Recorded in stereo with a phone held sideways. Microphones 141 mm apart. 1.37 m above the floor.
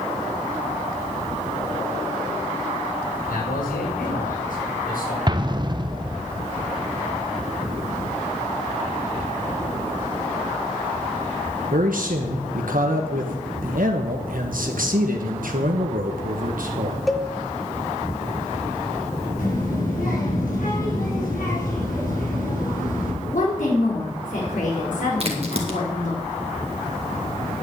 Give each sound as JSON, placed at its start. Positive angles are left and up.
{"t": 3.3, "sound": "a man speaking", "side_deg": 90, "distance_m": 6.0}
{"t": 5.3, "sound": "an explosion", "side_deg": -30, "distance_m": 0.9}
{"t": 11.7, "sound": "a man speaking", "side_deg": -80, "distance_m": 1.4}
{"t": 17.1, "sound": "a cowbell", "side_deg": 0, "distance_m": 0.8}
{"t": 19.4, "sound": "a child speaking", "side_deg": 75, "distance_m": 7.0}
{"t": 23.2, "sound": "a woman speaking", "side_deg": 70, "distance_m": 4.0}
{"t": 25.2, "sound": "a crack", "side_deg": -45, "distance_m": 2.0}